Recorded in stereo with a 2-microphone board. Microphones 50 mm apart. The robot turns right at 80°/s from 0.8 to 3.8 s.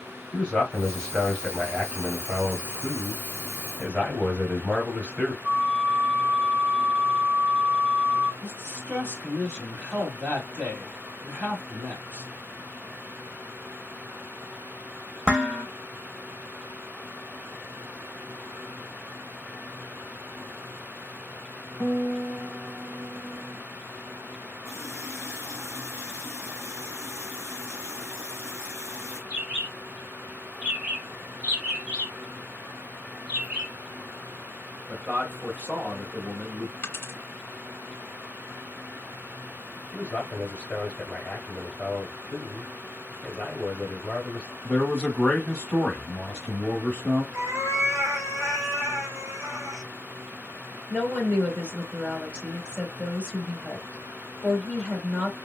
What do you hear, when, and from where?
0.3 s a man speaking: 140° left, 1.2 m; by 5.3 s 20° left, 1.2 m
5.4 s a flute: 10° right (ahead or behind), 1.2 m
8.4 s a man speaking: 35° right (ahead or behind), 1.9 m
15.3 s dishes clattering: 20° right (ahead or behind), 0.6 m
21.8 s a guitar: 35° left (ahead or behind), 0.8 m
24.6 s a running tap: 65° right (ahead or behind), 1.7 m
29.3 s a bird: 20° right (ahead or behind), 1.5 m
34.9 s a man speaking: 15° right (ahead or behind), 1.0 m
36.8 s a dropped coin: 45° left (ahead or behind), 0.5 m
39.9 s a man speaking: 15° left (ahead or behind), 1.3 m
44.6 s a man speaking: 10° left (ahead or behind), 1.0 m
47.3 s a cat meowing: 85° right, 1.0 m
50.9 s a woman speaking: 20° right (ahead or behind), 1.6 m